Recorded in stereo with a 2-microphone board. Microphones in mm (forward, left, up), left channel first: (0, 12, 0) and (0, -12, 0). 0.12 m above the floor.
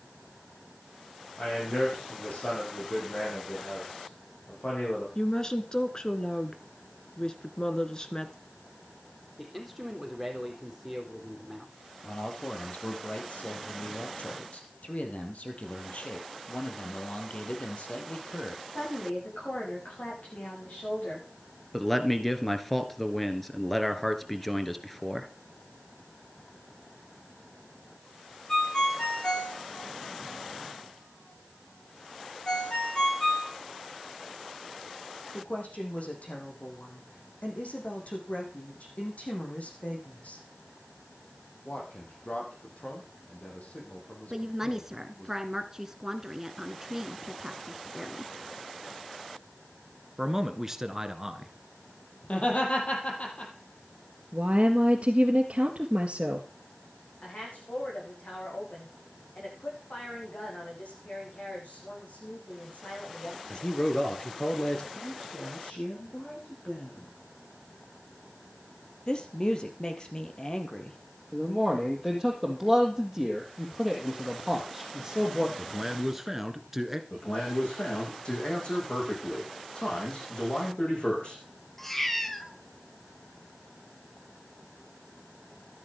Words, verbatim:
I nursed the son of the good man of the house. A funny little... You mustn't talk so loud, whispered Mother De Smet. The instrument was readily concealed within the mouth. On all corners were bright silvery electrodes, three of them circular in shape, one of them elongated and slightly curved. Suddenly the coroner clapped me on the shoulder. But let me give my fault to the winds, and let our hearts be joined as before. The question was a terrible one, and Isabel took refuge in timorous vagueness. Watkins dropped the trunk and got a signal from the... Leave money, sir, for I marked you squandering it on a tree that passed you severely. For a moment we stood eye to eye. Why am I to give an account of myself? A hatch forward of the tower opened, and a quick-firing gun on a disappearing carriage swung smoothly and silently up. As he rode off, he called my attention. Looks like she invited them. This music makes me angry. In the morning, they took the blood of the deer and put it into the punch, and so brought... The plan was found to... The plan was found to answer perfectly. Times, July thirty-first.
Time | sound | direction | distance
1.4 | a man speaking | 75° left (ahead or behind) | 6.5 m
5.2 | a woman speaking | 30° left (ahead or behind) | 1.4 m
9.4 | a man speaking | centre (ahead or behind) | 4 m
12.0 | a man speaking | 65° left (ahead or behind) | 3 m
18.8 | a woman speaking | 80° left | 10 m
21.7 | a man speaking | 5° left (ahead or behind) | 1.5 m
28.5 | a ringtone | 35° left (ahead or behind) | 3.5 m
35.3 | a woman speaking | 75° left (ahead or behind) | 5 m
41.6 | a man speaking | 70° left (ahead or behind) | 4.5 m
44.3 | a woman speaking | 20° right (ahead or behind) | 1.2 m
50.2 | a man speaking | 20° right (ahead or behind) | 1.4 m
52.2 | laughter | 60° left (ahead or behind) | 4.5 m
54.3 | a woman speaking | 55° right (ahead or behind) | 1.9 m
57.2 | a woman speaking | 75° left (ahead or behind) | 9 m
63.5 | a man speaking | 35° left (ahead or behind) | 2 m
64.9 | a woman speaking | 70° left (ahead or behind) | 8.5 m
69.1 | a woman speaking | 35° left (ahead or behind) | 2.5 m
71.3 | a man speaking | 5° left (ahead or behind) | 2.5 m
75.6 | a man speaking | 10° right (ahead or behind) | 1.5 m
77.1 | a man speaking | 50° left (ahead or behind) | 8.5 m
81.8 | a cat meowing | 10° left (ahead or behind) | 1.3 m